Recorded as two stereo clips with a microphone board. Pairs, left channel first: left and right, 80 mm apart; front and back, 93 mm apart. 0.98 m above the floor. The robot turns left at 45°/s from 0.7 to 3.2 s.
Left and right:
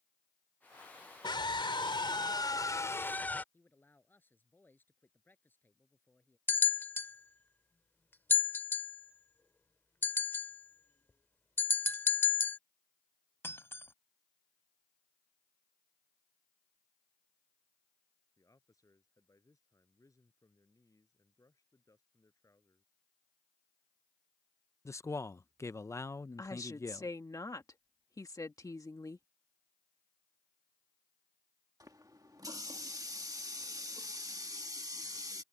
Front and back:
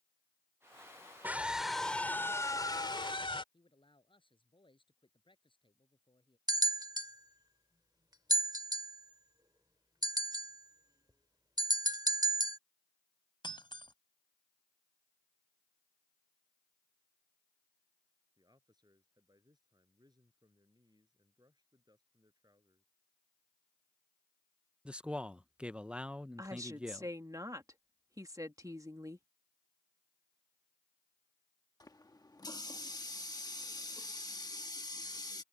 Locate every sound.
1.2 s a scream: 110° left; by 3.4 s 20° left
3.5 s a man speaking: 25° left
6.5 s a bell: 150° left
13.4 s breaking glass: 30° left
18.4 s a man speaking: 135° left
24.9 s a man speaking: 110° left
26.4 s a woman speaking: 130° left
31.8 s a running tap: 45° right